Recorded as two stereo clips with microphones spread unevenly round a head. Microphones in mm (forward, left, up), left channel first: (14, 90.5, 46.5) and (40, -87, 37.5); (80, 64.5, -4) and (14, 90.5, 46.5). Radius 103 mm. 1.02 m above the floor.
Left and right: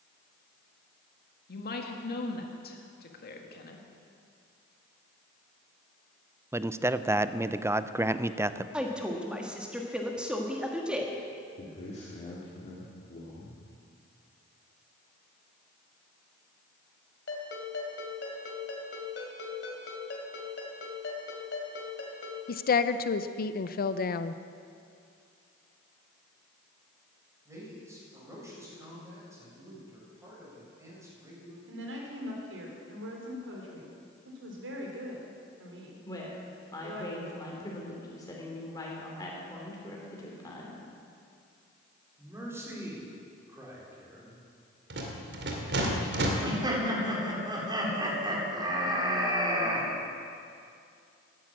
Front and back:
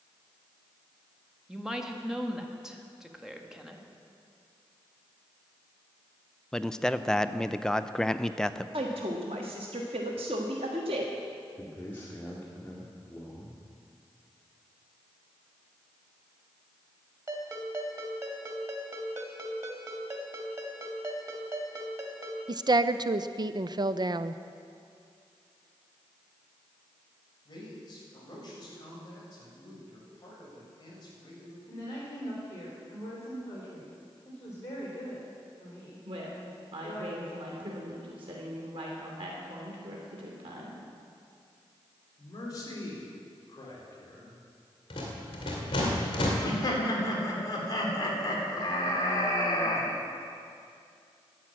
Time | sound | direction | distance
1.5 | a woman speaking | 65° left | 1.9 m
6.5 | a man speaking | 15° right | 0.5 m
8.7 | a woman speaking | 165° right | 1.4 m
11.6 | a man speaking | 45° left | 2 m
17.3 | a ringtone | 135° left | 2 m
22.5 | a woman speaking | 100° left | 0.7 m
27.4 | a man speaking | 5° right | 6.5 m
31.7 | a woman speaking | 75° right | 3 m
36.0 | a woman speaking | 170° left | 3 m
42.2 | a man speaking | 5° right | 4 m
44.9 | a rattle | 55° right | 2 m
46.4 | laughter | 15° right | 4 m